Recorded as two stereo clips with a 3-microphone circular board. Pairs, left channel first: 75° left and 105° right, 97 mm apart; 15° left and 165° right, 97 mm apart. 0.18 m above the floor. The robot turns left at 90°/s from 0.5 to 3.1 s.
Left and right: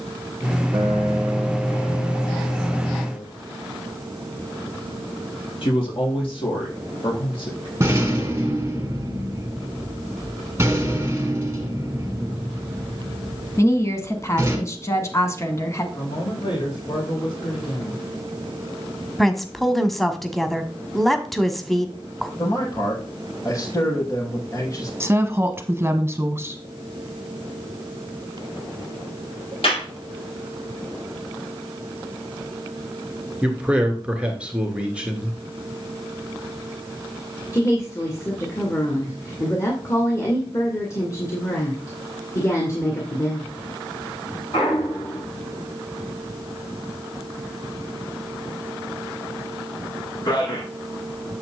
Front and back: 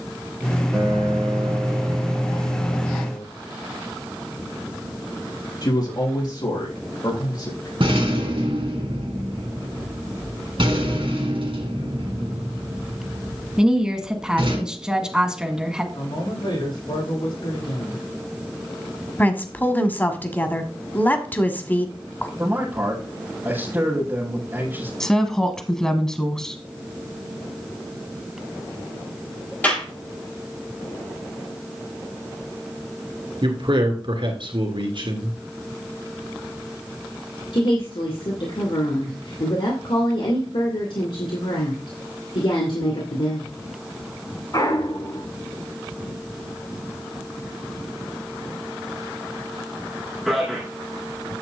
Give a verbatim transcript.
She was always sorry or homesick. Many years had passed since Judge Ostrander had... A moment later, Sparkle whispered again. Prince pulled himself together, leapt to his feet. For my part, I stared at them with anxious... Serve hot with lemon sauce. Your prayer perhaps will reach him. She hastily slipped a cover on, and without calling any further attention to her act, began to make up the bed. Roger.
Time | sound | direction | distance
0.7 | a guitar | 80° right | 7.5 m
5.6 | a man speaking | 55° left | 5 m
7.8 | a rattle | 160° right | 3 m
13.6 | a woman speaking | 115° left | 1.6 m
15.9 | a man speaking | 45° left | 7 m
19.2 | a woman speaking | 10° right | 1.1 m
22.4 | a man speaking | 130° left | 6 m
25.0 | a woman speaking | 65° right | 1.1 m
29.6 | a clap | 90° left | 5 m
33.4 | a man speaking | straight behind | 2.5 m
37.5 | a woman speaking | 25° left | 2 m
44.5 | a clunk | 65° left | 7.5 m
50.2 | a man speaking | 110° left | 2.5 m